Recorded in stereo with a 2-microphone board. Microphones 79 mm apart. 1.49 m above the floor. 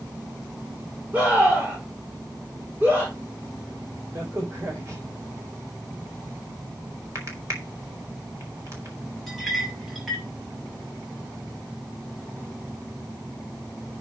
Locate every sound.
1.1 s a scream: 25° right (ahead or behind), 4 m
4.1 s a crack: 40° right (ahead or behind), 4 m
9.3 s a clink: 5° right (ahead or behind), 6 m